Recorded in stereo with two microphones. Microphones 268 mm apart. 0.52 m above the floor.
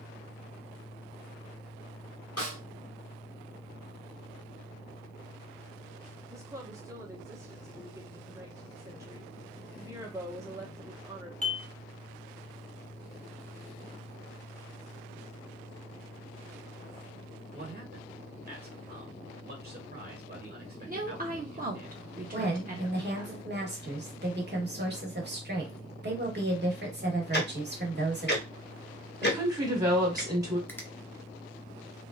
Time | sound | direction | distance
2.4 | a snare drum | 60° left (ahead or behind) | 1.5 m
6.3 | a woman speaking | 10° right (ahead or behind) | 1.3 m
11.4 | dishes clattering | 25° left (ahead or behind) | 0.6 m
17.5 | a man speaking | 35° right (ahead or behind) | 1.2 m
20.9 | a woman speaking | 35° right (ahead or behind) | 0.7 m
22.3 | a woman speaking | 40° right (ahead or behind) | 1.3 m
27.3 | ticking | 40° left (ahead or behind) | 1.1 m
29.2 | a woman speaking | 15° right (ahead or behind) | 1.6 m
30.7 | a finger snap | 10° left (ahead or behind) | 0.8 m